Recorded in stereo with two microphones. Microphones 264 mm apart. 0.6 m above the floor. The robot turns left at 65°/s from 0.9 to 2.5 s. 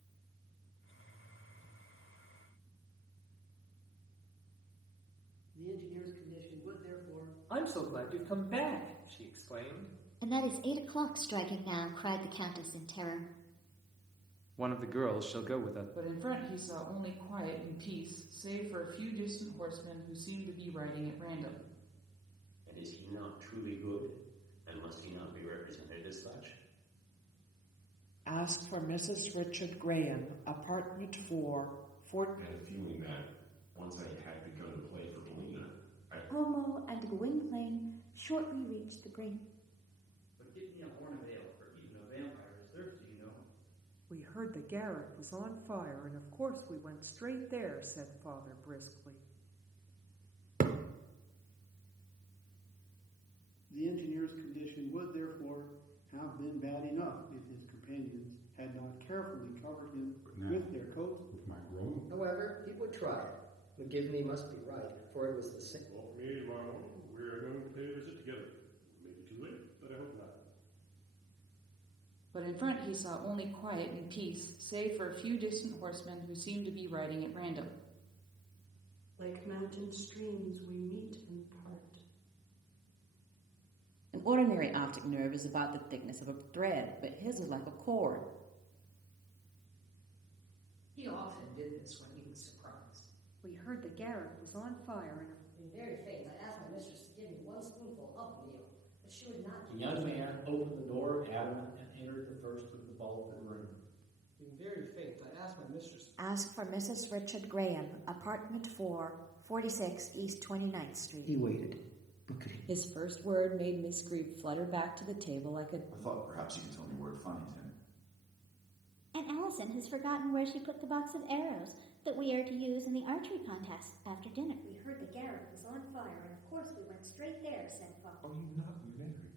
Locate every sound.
5.5 s a man speaking: 35° right (ahead or behind), 1.5 m
7.5 s a man speaking: 10° left (ahead or behind), 1.0 m
10.2 s a woman speaking: 15° left (ahead or behind), 0.5 m
14.6 s a man speaking: centre (ahead or behind), 0.6 m
15.9 s a woman speaking: 15° right (ahead or behind), 1.1 m
22.7 s a man speaking: 50° right (ahead or behind), 1.5 m
28.3 s a woman speaking: 30° left (ahead or behind), 0.8 m
32.4 s a man speaking: 15° right (ahead or behind), 3.5 m
36.3 s a woman speaking: 10° left (ahead or behind), 0.9 m
40.4 s a man speaking: 55° left (ahead or behind), 1.8 m
44.1 s a woman speaking: 10° right (ahead or behind), 0.6 m
50.6 s a thud: 30° right (ahead or behind), 0.5 m
53.7 s a man speaking: 30° left (ahead or behind), 0.9 m
60.2 s a man speaking: 75° left (ahead or behind), 2 m
62.1 s a man speaking: 40° right (ahead or behind), 1.6 m
65.9 s a man speaking: 45° right (ahead or behind), 1.1 m
72.3 s a woman speaking: 20° right (ahead or behind), 0.8 m
79.2 s a woman speaking: 65° right (ahead or behind), 2 m
84.1 s a woman speaking: 30° right (ahead or behind), 0.6 m
91.0 s a woman speaking: 25° right (ahead or behind), 4 m
93.4 s a woman speaking: 5° left (ahead or behind), 0.9 m
95.6 s a man speaking: centre (ahead or behind), 3.5 m
99.7 s a man speaking: 30° right (ahead or behind), 2.5 m
104.4 s a man speaking: 20° right (ahead or behind), 1.8 m
106.2 s a woman speaking: 10° right (ahead or behind), 0.6 m
111.3 s a man speaking: 40° left (ahead or behind), 0.8 m
112.7 s a woman speaking: 20° right (ahead or behind), 0.6 m
115.9 s a man speaking: 15° right (ahead or behind), 1.7 m
119.1 s a woman speaking: 20° right (ahead or behind), 0.5 m
124.6 s a woman speaking: 30° right (ahead or behind), 1.6 m
128.2 s a man speaking: 25° left (ahead or behind), 1.2 m